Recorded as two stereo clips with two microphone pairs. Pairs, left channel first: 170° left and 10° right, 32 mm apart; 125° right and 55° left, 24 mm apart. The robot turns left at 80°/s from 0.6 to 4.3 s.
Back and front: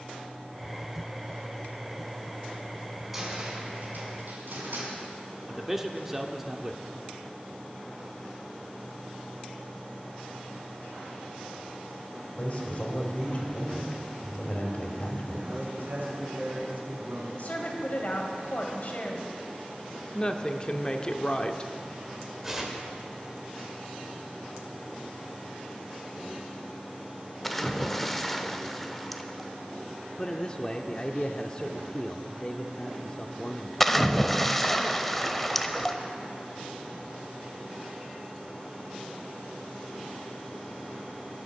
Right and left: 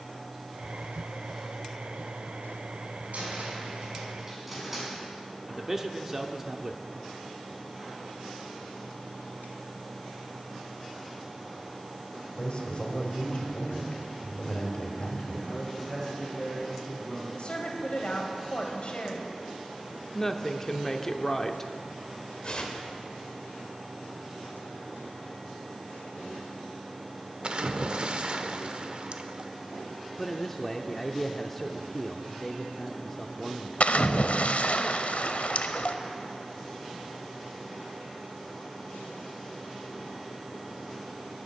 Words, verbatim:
But the bishop himself was not with him. The servant put it out, fork and shared. Nothing can make it right. Put it this way, the idea had a certain appeal. David found himself wanting to.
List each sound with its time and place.
3.1 s a cupboard door: 75° left, 4 m; by 5.0 s 20° right, 4 m
5.5 s a man speaking: 40° left, 0.9 m
12.4 s a man speaking: 150° right, 3 m
15.4 s a man speaking: 35° right, 5 m
17.3 s a woman speaking: 155° right, 1.9 m
20.1 s a woman speaking: 170° right, 0.8 m
22.4 s tearing paper: 85° right, 1.8 m
27.4 s a splash: 85° left, 0.8 m
30.2 s a man speaking: straight behind, 0.7 m
33.8 s a splash: 105° right, 0.7 m